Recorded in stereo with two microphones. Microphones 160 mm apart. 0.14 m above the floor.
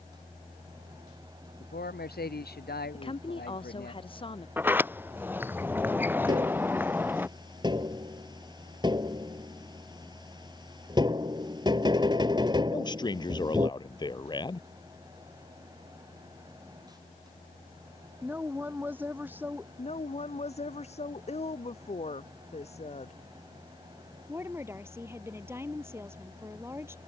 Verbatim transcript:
Before Mercedes Shaddai The company also had a sawmill. No strangers are allowed in there, Rad. No one was ever so no one was ever so ill before, they said. Mortimer Darcy had been a diamond salesman for a large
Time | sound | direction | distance
1.6 | a man speaking | 80° left | ?
2.9 | a woman speaking | 35° left (ahead or behind) | ?
4.6 | a sliding door | 15° right (ahead or behind) | ?
6.3 | tapping | 30° right (ahead or behind) | ?
12.7 | a man speaking | 30° left (ahead or behind) | ?
18.2 | a woman speaking | 10° right (ahead or behind) | ?
19.8 | a woman speaking | 45° left (ahead or behind) | ?
24.3 | a woman speaking | 15° right (ahead or behind) | ?